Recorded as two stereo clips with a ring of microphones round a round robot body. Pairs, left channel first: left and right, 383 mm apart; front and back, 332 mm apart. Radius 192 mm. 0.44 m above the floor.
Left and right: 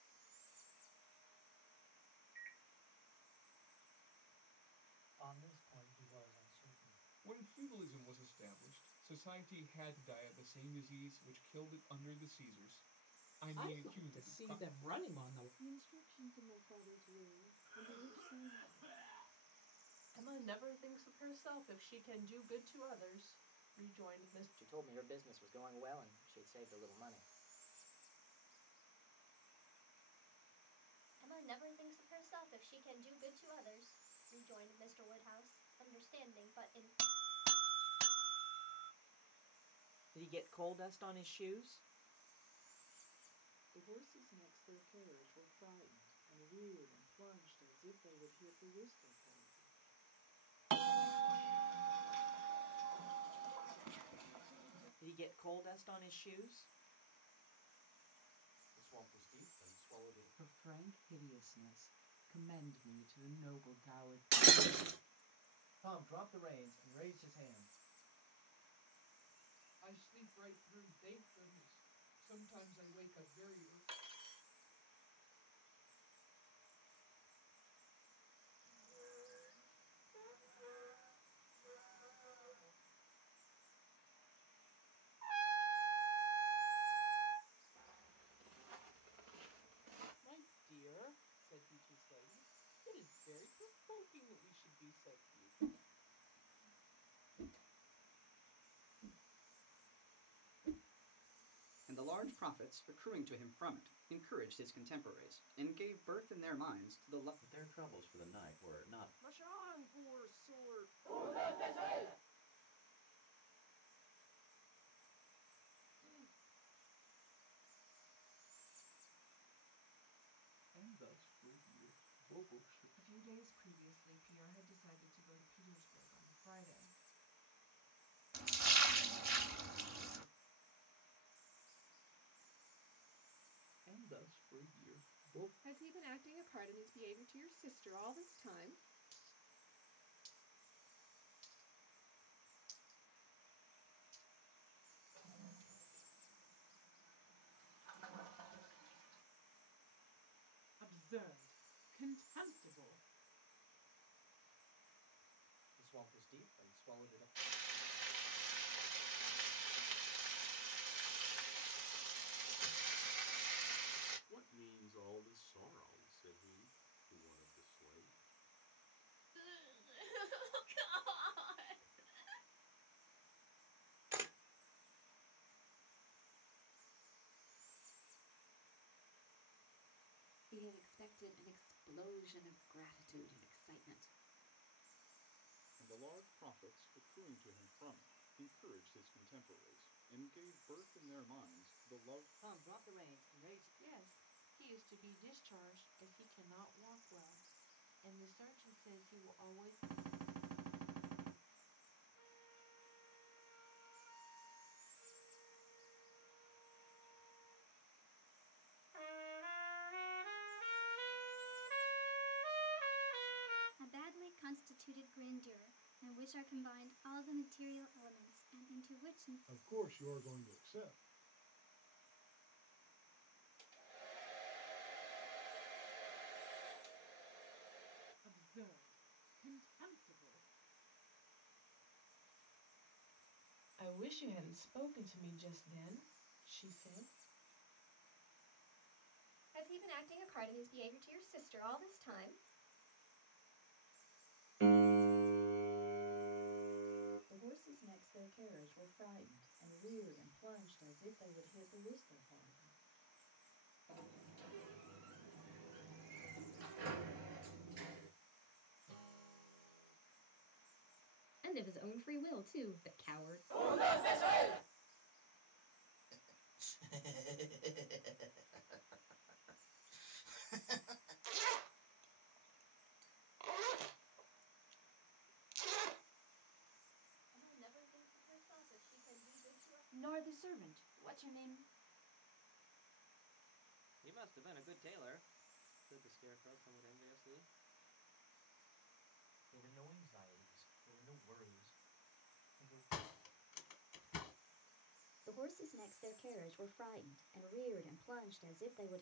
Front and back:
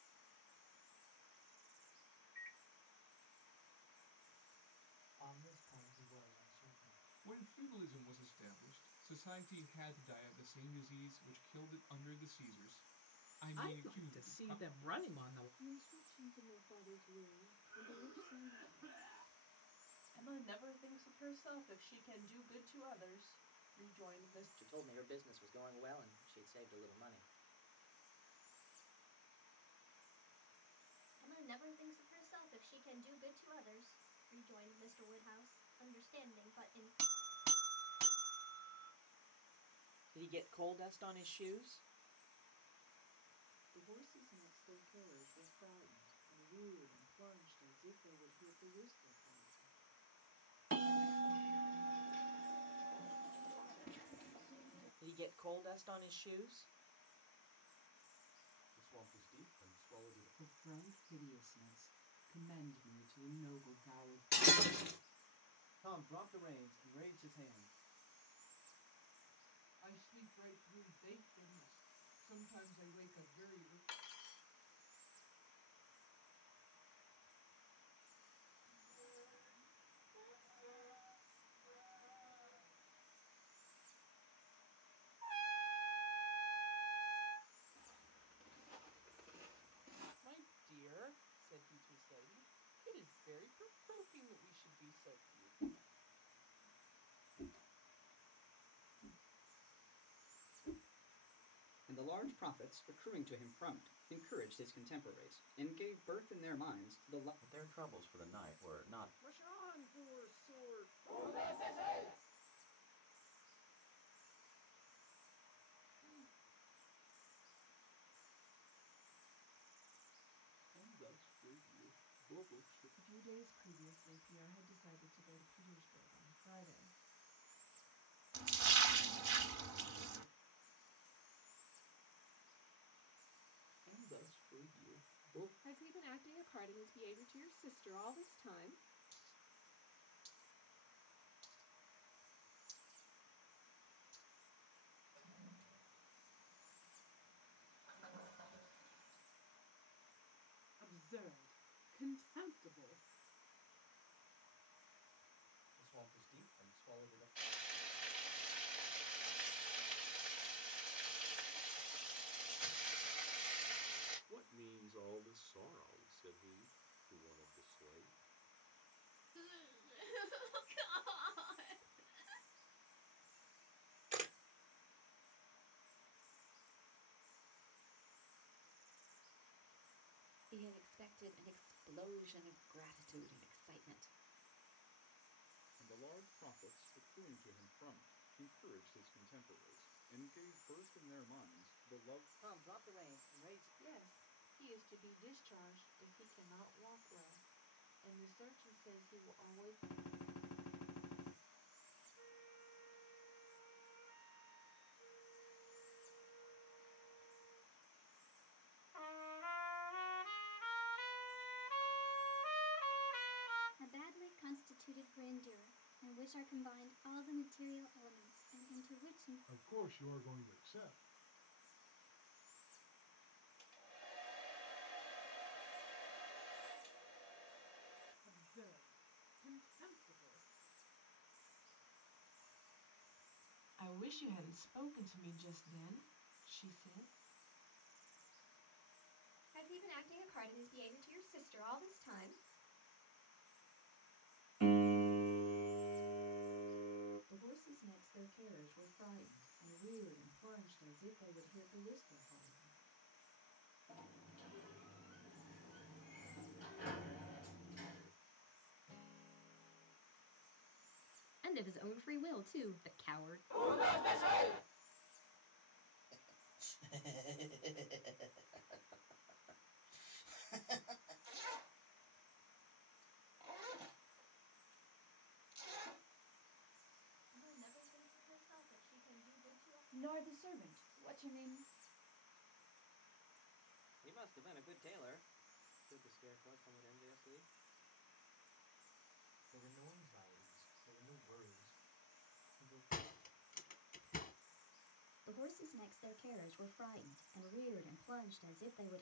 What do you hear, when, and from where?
2.4 s a microwave: 140° right, 1.0 m
5.2 s a man speaking: 70° right, 3 m
7.2 s a man speaking: 20° right, 1.6 m
13.6 s a woman speaking: 15° left, 1.3 m
15.6 s a woman speaking: 55° right, 0.7 m
17.6 s a cough: 95° right, 4 m
20.1 s a woman speaking: 85° right, 2.5 m
24.6 s a man speaking: 165° right, 0.9 m
31.2 s a woman speaking: 125° right, 2 m
37.0 s a buzzer: 135° right, 0.5 m
40.1 s a man speaking: straight behind, 0.8 m
43.7 s a woman speaking: 155° right, 1.1 m
50.7 s a bell: 110° right, 1.1 m
55.0 s a man speaking: 120° left, 1.0 m
58.8 s a man speaking: 95° right, 4 m
60.4 s a woman speaking: 90° right, 2.5 m
64.3 s breaking glass: 65° right, 2.0 m
65.8 s a man speaking: 90° right, 2 m
69.8 s a woman speaking: 120° right, 4 m
73.9 s cutlery clinking: 15° right, 0.8 m
78.7 s a squeak: 95° right, 1.2 m
85.2 s a trumpet: 110° right, 1.3 m
87.8 s footsteps: 90° right, 2.5 m; by 90.1 s 100° right, 4 m
90.2 s a woman speaking: 160° left, 1.1 m
95.6 s a whoosh: 80° right, 3 m
101.9 s a man speaking: 65° right, 1.0 m
107.4 s a man speaking: 115° left, 1.1 m
109.2 s a woman speaking: 70° right, 1.0 m
111.0 s a shout: 70° right, 2.5 m
116.0 s throat clearing: 80° right, 3.5 m
120.7 s a man speaking: 100° right, 2.5 m
123.0 s a woman speaking: 125° right, 4.5 m
128.3 s a splash: 155° right, 1.1 m
133.9 s a man speaking: 130° right, 1.3 m
135.6 s a woman speaking: 55° right, 0.7 m
139.1 s a dropped coin: 130° right, 4 m
145.2 s a toilet flushing: 120° right, 0.6 m
150.8 s a woman speaking: 100° right, 4 m
155.8 s a man speaking: 55° right, 2.0 m
157.3 s frying: 115° right, 1.8 m
164.3 s a man speaking: 110° left, 1.3 m
169.3 s crying: 95° right, 3.5 m
174.1 s a camera shutter: 165° right, 1.3 m
180.5 s a woman speaking: 135° left, 1.1 m
185.8 s a man speaking: 25° right, 0.8 m
192.4 s a man speaking: 115° right, 1.1 m
193.8 s a woman speaking: 80° right, 1.5 m
199.8 s a gunshot: 45° right, 0.7 m
202.2 s a flute: 95° right, 2.5 m
208.9 s a trumpet: 30° right, 2.0 m
213.8 s a woman speaking: 70° right, 1.0 m
219.5 s a man speaking: 25° right, 1.1 m
223.6 s a hair dryer: 90° right, 4.5 m
228.2 s a woman speaking: 100° right, 3.5 m
233.8 s a woman speaking: 20° right, 2.0 m
239.5 s a woman speaking: 65° right, 1.8 m
244.6 s a piano: 130° right, 2.5 m
247.3 s a woman speaking: 20° right, 2 m
253.9 s a sliding door: 85° right, 2.5 m
258.9 s a guitar: 75° right, 1.7 m
261.4 s a woman speaking: 35° left, 0.9 m
263.5 s a shout: 55° right, 2.5 m
266.1 s laughter: 105° right, 2 m
271.2 s a zipper: 100° right, 0.5 m
277.3 s a woman speaking: 130° right, 2.5 m
279.9 s a woman speaking: 125° right, 1.1 m
284.0 s a man speaking: 90° right, 0.8 m
289.5 s a man speaking: 70° right, 3 m
292.9 s a door slam: 65° left, 0.7 m
295.3 s a woman speaking: straight ahead, 1.0 m